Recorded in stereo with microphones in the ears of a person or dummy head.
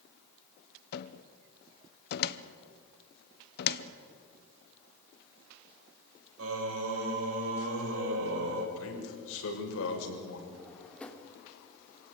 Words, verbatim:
Uh, paint seven thousand one.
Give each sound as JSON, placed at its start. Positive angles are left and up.
{"t": 0.9, "sound": "a cupboard door", "side_deg": 55, "distance_m": 0.9}
{"t": 6.4, "sound": "singing", "side_deg": -70, "distance_m": 4.5}
{"t": 8.8, "sound": "a man speaking", "side_deg": 80, "distance_m": 6.0}
{"t": 10.6, "sound": "a drawer", "side_deg": 5, "distance_m": 1.9}